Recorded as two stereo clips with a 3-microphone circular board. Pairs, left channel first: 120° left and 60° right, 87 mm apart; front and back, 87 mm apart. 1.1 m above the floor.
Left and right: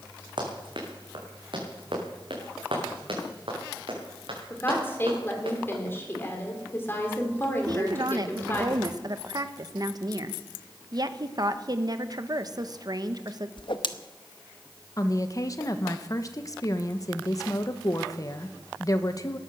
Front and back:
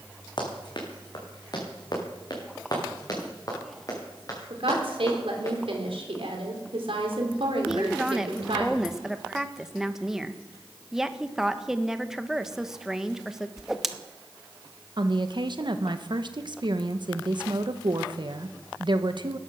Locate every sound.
0.4 s running footsteps: 30° right, 4 m; by 5.5 s 55° right, 7 m
4.5 s a woman speaking: 175° right, 3.5 m
7.7 s a woman speaking: 95° right, 1.1 m
13.6 s a whoosh: 95° left, 0.9 m
15.0 s a woman speaking: 165° left, 1.1 m